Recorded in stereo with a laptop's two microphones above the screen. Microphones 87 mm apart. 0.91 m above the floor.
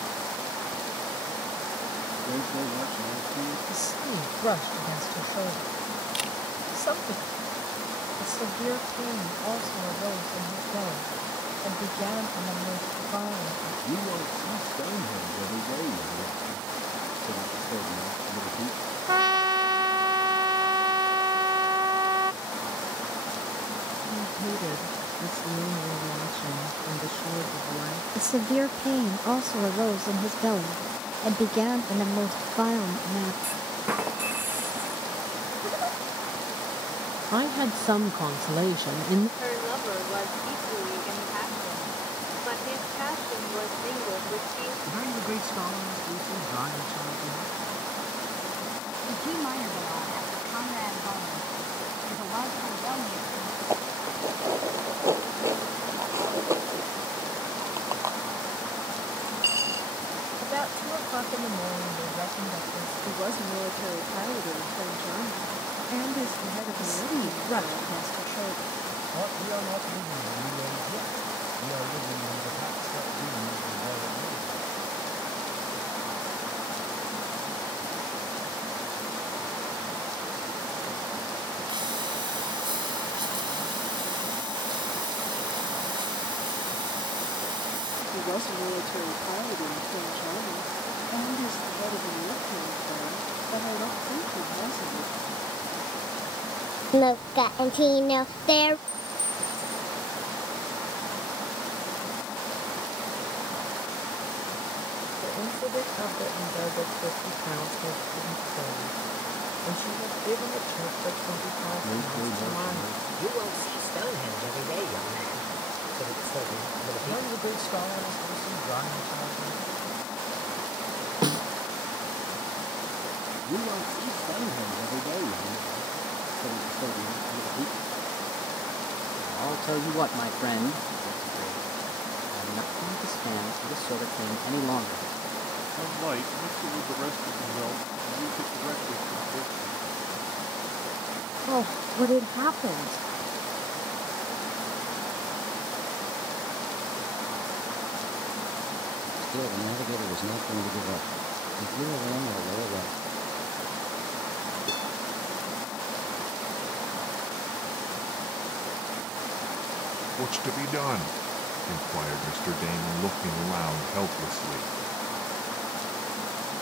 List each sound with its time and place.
2.2 s a man speaking: 60° right (ahead or behind)
3.7 s a woman speaking: 45° left (ahead or behind)
6.2 s a camera shutter: 5° right (ahead or behind)
8.2 s a woman speaking: 10° right (ahead or behind)
13.8 s a man speaking: 60° left (ahead or behind)
19.1 s a trumpet: 50° right (ahead or behind)
24.1 s a woman speaking: 10° left (ahead or behind)
28.1 s a woman speaking: 10° right (ahead or behind)
33.4 s a clunk: 20° right (ahead or behind)
35.6 s a giggle: 35° right (ahead or behind)
37.3 s a woman speaking: 50° right (ahead or behind)
39.4 s a woman speaking: 10° left (ahead or behind)
44.9 s a man speaking: 10° right (ahead or behind)
49.1 s a woman speaking: 5° right (ahead or behind)
53.6 s dishes clattering: 35° right (ahead or behind)
60.4 s a woman speaking: 20° right (ahead or behind)
63.0 s a woman speaking: 25° right (ahead or behind)
66.8 s a woman speaking: 35° left (ahead or behind)
69.1 s a man speaking: 40° right (ahead or behind)
81.7 s breathing: 65° right (ahead or behind)
88.1 s a woman speaking: 70° left (ahead or behind)
96.9 s singing: 65° left (ahead or behind)
98.9 s a clink: 55° right (ahead or behind)
105.2 s a woman speaking: 25° left (ahead or behind)
111.8 s a man speaking: 70° left (ahead or behind)
113.2 s a man speaking: 20° right (ahead or behind)
117.0 s a man speaking: 55° left (ahead or behind)
121.2 s a snare drum: 55° right (ahead or behind)
123.5 s a man speaking: 75° right (ahead or behind)
129.2 s a man speaking: 55° left (ahead or behind)
135.8 s a man speaking: 20° right (ahead or behind)
141.5 s a woman speaking: 55° right (ahead or behind)
149.2 s a man speaking: 75° right (ahead or behind)
154.7 s a guitar: 70° right (ahead or behind)
160.2 s a man speaking: 10° right (ahead or behind)